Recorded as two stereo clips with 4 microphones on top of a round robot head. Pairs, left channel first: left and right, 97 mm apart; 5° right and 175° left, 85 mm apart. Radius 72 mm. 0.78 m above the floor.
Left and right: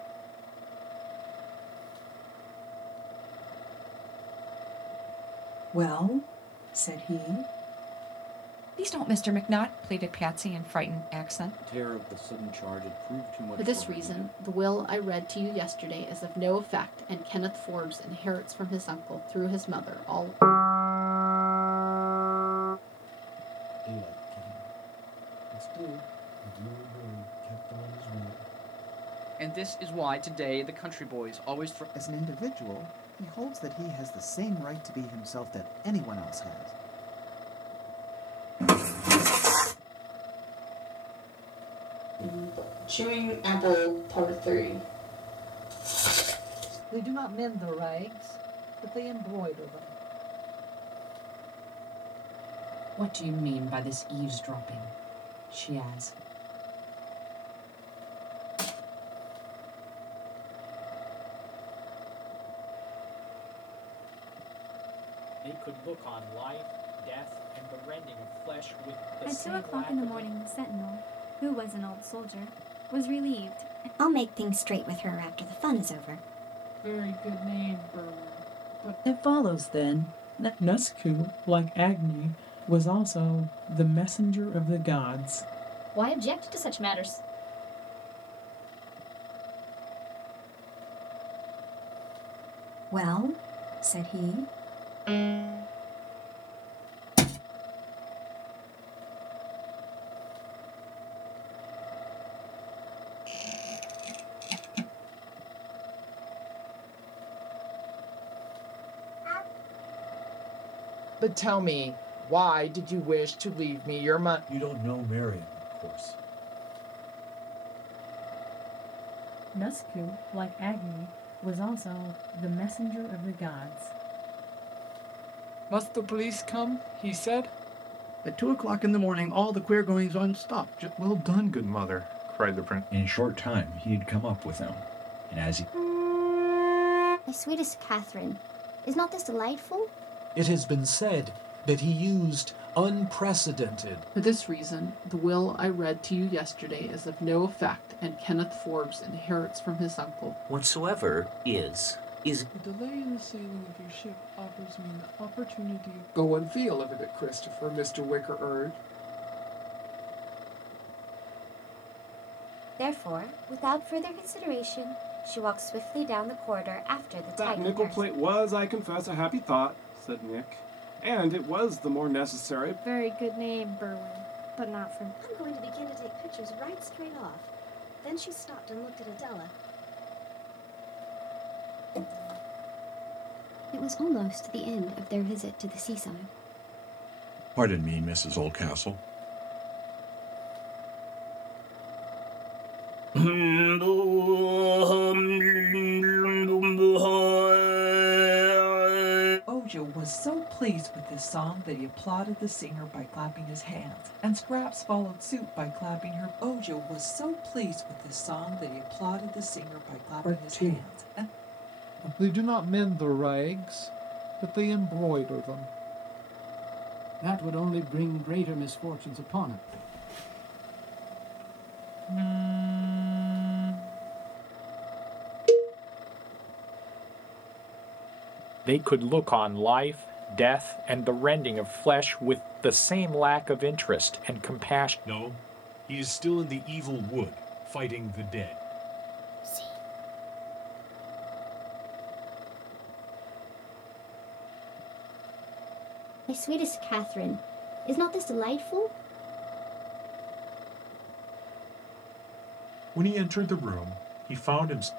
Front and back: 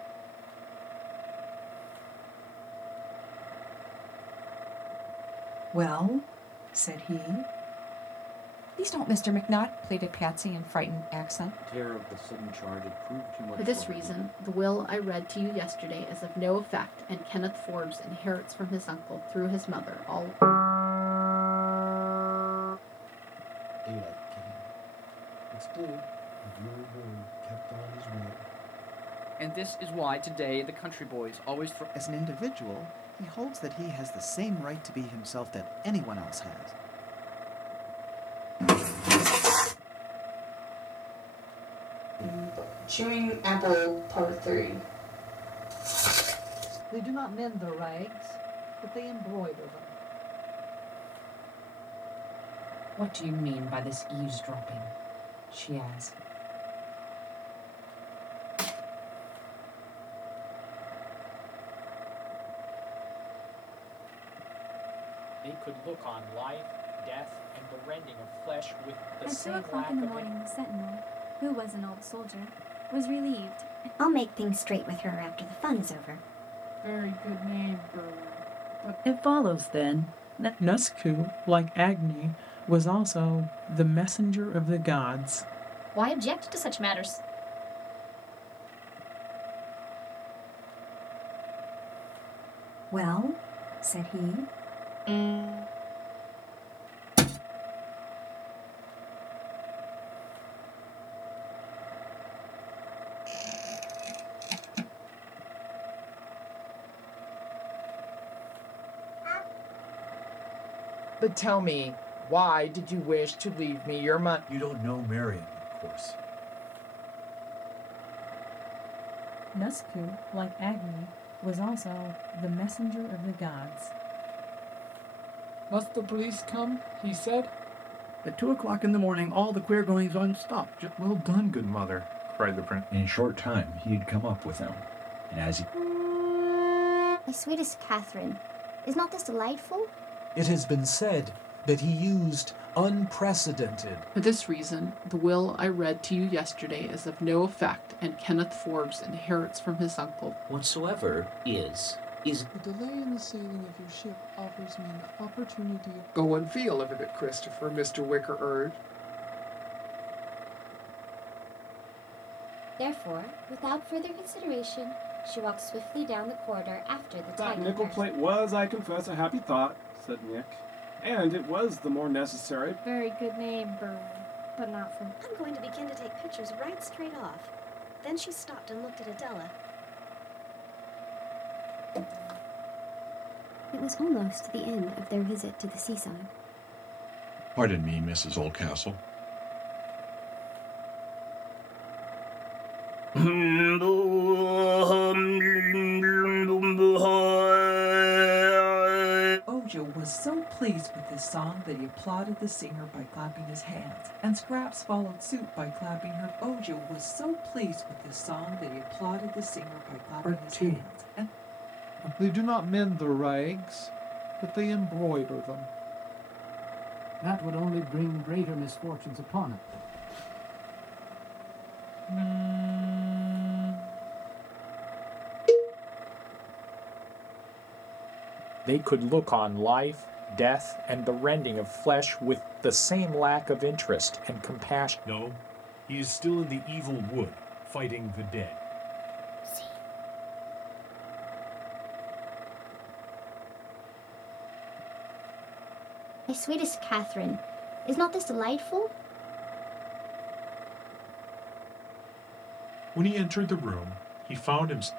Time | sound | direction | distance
5.7 | a woman speaking | 95° left | 1.4 m
8.8 | a woman speaking | 5° right | 0.9 m
11.6 | a man speaking | 85° right | 0.8 m
13.6 | a woman speaking | 75° right | 1.1 m
20.4 | a piano | 145° right | 0.6 m
23.9 | a man speaking | 90° left | 1.7 m
29.4 | a man speaking | 30° right | 0.5 m
31.9 | a man speaking | 80° left | 0.5 m
38.6 | crushing | 115° right | 1.1 m
42.2 | chewing | 125° left | 1.7 m
46.9 | a man speaking | 85° right | 1.2 m
53.0 | a woman speaking | 100° right | 1.6 m
58.6 | a gunshot | 100° left | 1.2 m
65.4 | a man speaking | 90° left | 1.4 m
69.2 | a woman speaking | 145° left | 0.8 m
74.0 | a woman speaking | 85° right | 1.1 m
76.8 | a woman speaking | 120° left | 1.4 m
79.0 | a woman speaking | 105° left | 0.7 m
80.6 | a woman speaking | 90° left | 0.7 m
86.0 | a woman speaking | 80° left | 1.8 m
92.9 | a woman speaking | 125° right | 1.7 m
95.1 | a piano | 165° right | 0.8 m
97.2 | a thud | 135° left | 1.5 m
103.3 | a squeak | 125° left | 2 m
109.2 | a child speaking | 45° left | 0.7 m
111.2 | a woman speaking | 55° right | 0.8 m
114.5 | a man speaking | 75° left | 1.8 m
119.5 | a woman speaking | 25° left | 0.9 m
125.7 | a man speaking | straight behind | 1.0 m
128.2 | a man speaking | 150° left | 0.7 m
131.0 | a man speaking | 150° right | 0.7 m
132.9 | a man speaking | 140° left | 1.0 m
135.7 | a flute | 160° right | 0.7 m
137.3 | a woman speaking | 130° left | 0.7 m
140.4 | a man speaking | 55° right | 0.8 m
144.2 | a woman speaking | 80° left | 1.2 m
150.5 | a man speaking | 155° right | 0.9 m
152.5 | a woman speaking | 15° left | 0.7 m
156.2 | a woman speaking | 70° left | 1.7 m
162.8 | a woman speaking | 155° right | 1.1 m
167.4 | a man speaking | 145° right | 1.5 m
172.8 | a woman speaking | 140° right | 0.7 m
175.2 | a woman speaking | 80° left | 1.0 m
181.9 | dripping | 95° left | 1.5 m
183.7 | a woman speaking | 10° left | 0.5 m
187.6 | a man speaking | 125° right | 0.7 m
193.2 | singing | 95° right | 0.7 m
199.5 | a woman speaking | 145° left | 1.0 m
206.4 | a woman speaking | 120° right | 1.4 m
210.2 | a man speaking | 105° left | 1.5 m
212.2 | a man speaking | 100° right | 0.5 m
217.2 | a man speaking | 120° right | 1.8 m
219.7 | a phone buzzing | 95° right | 0.9 m
225.5 | a cowbell | 100° right | 0.6 m
228.7 | a man speaking | 155° right | 0.5 m
235.1 | a man speaking | 5° right | 0.8 m
239.4 | whispering | 75° right | 1.5 m
246.3 | a woman speaking | 75° left | 1.3 m
252.9 | a man speaking | 95° right | 1.0 m